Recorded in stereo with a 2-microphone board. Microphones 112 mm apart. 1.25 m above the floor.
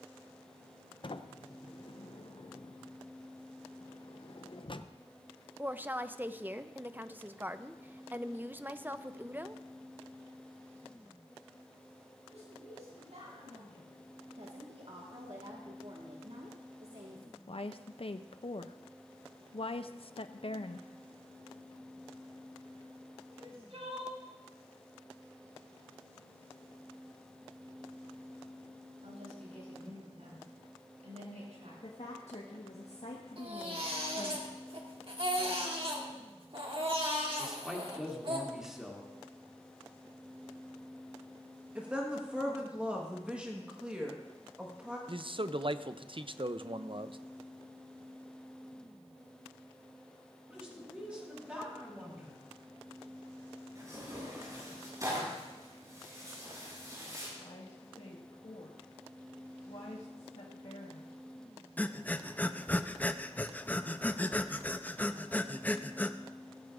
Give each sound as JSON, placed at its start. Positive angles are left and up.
{"t": 1.0, "sound": "a sliding door", "side_deg": 45, "distance_m": 0.5}
{"t": 5.6, "sound": "a woman speaking", "side_deg": -15, "distance_m": 0.5}
{"t": 12.3, "sound": "a woman speaking", "side_deg": -85, "distance_m": 8.0}
{"t": 14.4, "sound": "a woman speaking", "side_deg": -70, "distance_m": 1.5}
{"t": 17.5, "sound": "a woman speaking", "side_deg": 55, "distance_m": 0.5}
{"t": 23.3, "sound": "crying", "side_deg": -60, "distance_m": 5.0}
{"t": 29.0, "sound": "a woman speaking", "side_deg": -85, "distance_m": 8.0}
{"t": 31.8, "sound": "a woman speaking", "side_deg": 70, "distance_m": 1.4}
{"t": 33.4, "sound": "a baby crying", "side_deg": -55, "distance_m": 1.8}
{"t": 37.4, "sound": "a man speaking", "side_deg": -5, "distance_m": 2.5}
{"t": 41.8, "sound": "a woman speaking", "side_deg": -10, "distance_m": 1.4}
{"t": 45.1, "sound": "a man speaking", "side_deg": -50, "distance_m": 0.5}
{"t": 50.5, "sound": "a woman speaking", "side_deg": -10, "distance_m": 5.0}
{"t": 53.8, "sound": "tearing paper", "side_deg": -30, "distance_m": 7.0}
{"t": 57.4, "sound": "a woman speaking", "side_deg": 80, "distance_m": 1.7}
{"t": 61.8, "sound": "breathing", "side_deg": 15, "distance_m": 0.5}